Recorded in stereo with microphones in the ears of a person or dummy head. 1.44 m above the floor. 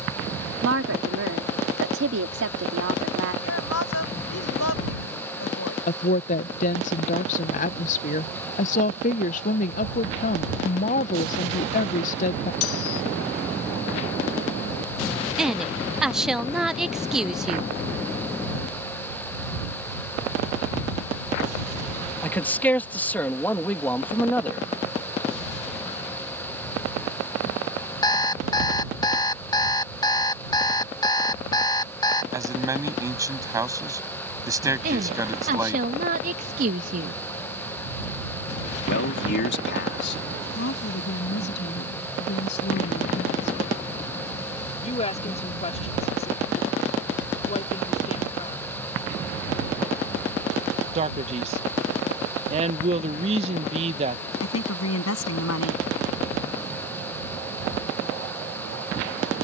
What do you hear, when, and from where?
0.6 s a woman speaking: 70° right (ahead or behind)
3.4 s a woman speaking: 80° left
5.9 s a woman speaking: 40° left (ahead or behind)
12.6 s cutlery clinking: 75° left (ahead or behind)
15.4 s a woman speaking: 5° right (ahead or behind)
22.2 s a man speaking: 10° left (ahead or behind)
28.0 s an alarm clock: 20° left (ahead or behind)
32.3 s a man speaking: 20° right (ahead or behind)
34.8 s a woman speaking: 45° right (ahead or behind)
38.9 s a man speaking: 65° left (ahead or behind)
40.5 s a woman speaking: 60° left (ahead or behind)
44.8 s a woman speaking: 35° left (ahead or behind)
51.0 s a man speaking: 30° right (ahead or behind)
54.4 s a woman speaking: 90° left